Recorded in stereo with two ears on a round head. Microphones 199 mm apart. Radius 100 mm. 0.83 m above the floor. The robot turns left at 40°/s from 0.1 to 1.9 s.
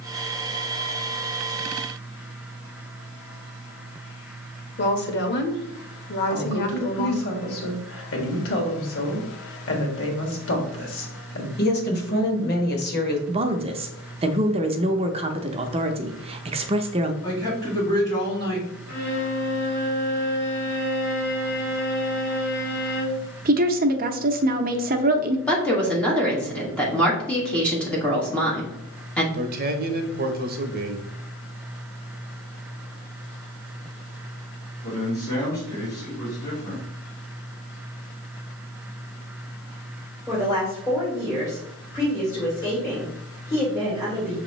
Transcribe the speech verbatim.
False Ellen? Laat I'll go to the police officer, and you tell them so, and that they must stop this. And he has confronted many as serious volunteers, than whom there is no more competent authority, express their... I kept to the bridge all night. Peters and Augustus now made several... In but there was another incident that marked the occasion to the girl's mind. And D'Artagnan and Porthos obeyed. But in Sam's case, it was different. For the last four years, previous to escaping, he had been under the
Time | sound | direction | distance
4.8 | a woman speaking | 55° left (ahead or behind) | 1.0 m
6.3 | a woman speaking | 65° left (ahead or behind) | 1.5 m
11.6 | a woman speaking | 50° left (ahead or behind) | 1.2 m
13.3 | a woman speaking | 25° right (ahead or behind) | 0.5 m
17.2 | a man speaking | 15° left (ahead or behind) | 1.6 m
18.9 | a violin | 55° left (ahead or behind) | 2 m
23.4 | a woman speaking | 40° right (ahead or behind) | 0.6 m
25.5 | a woman speaking | 5° left (ahead or behind) | 1.2 m
29.3 | a man speaking | 45° right (ahead or behind) | 0.8 m
34.8 | a man speaking | 30° left (ahead or behind) | 2.5 m
40.3 | a woman speaking | 15° left (ahead or behind) | 3 m